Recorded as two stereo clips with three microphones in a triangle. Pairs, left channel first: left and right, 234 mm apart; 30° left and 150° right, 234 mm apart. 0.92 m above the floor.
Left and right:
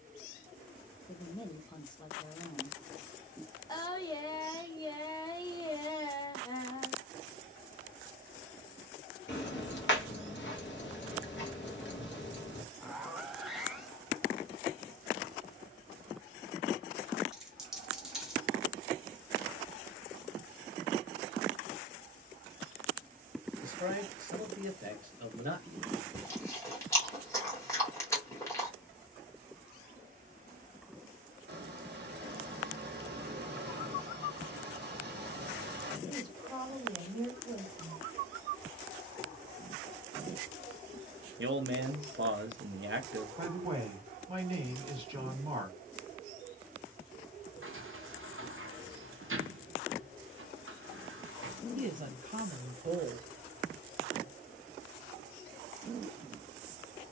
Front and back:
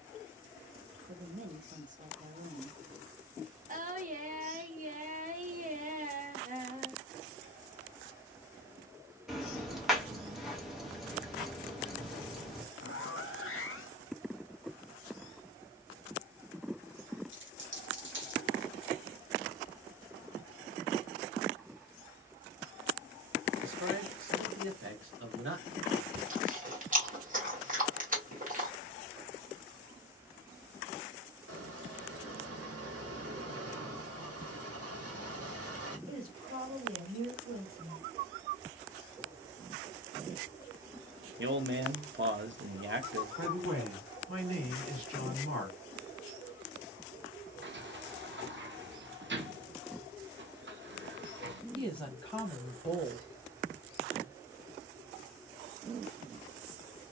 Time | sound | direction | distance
1.1 | a woman speaking | 160° left | 0.6 m
3.7 | singing | 165° left | 0.7 m
9.3 | ticking | 120° left | 0.9 m
12.8 | a zipper | straight ahead | 0.6 m
17.3 | a dropped coin | straight behind | 1.1 m
23.6 | a man speaking | 140° right | 1.3 m
26.1 | chewing | 165° left | 1.4 m
31.5 | a squeak | 135° right | 0.9 m
36.1 | a woman speaking | 165° right | 1.6 m
41.4 | a man speaking | 120° right | 0.7 m
43.4 | a man speaking | 155° right | 1.5 m
47.6 | a sliding door | 115° right | 0.6 m
51.8 | a woman speaking | 55° right | 0.7 m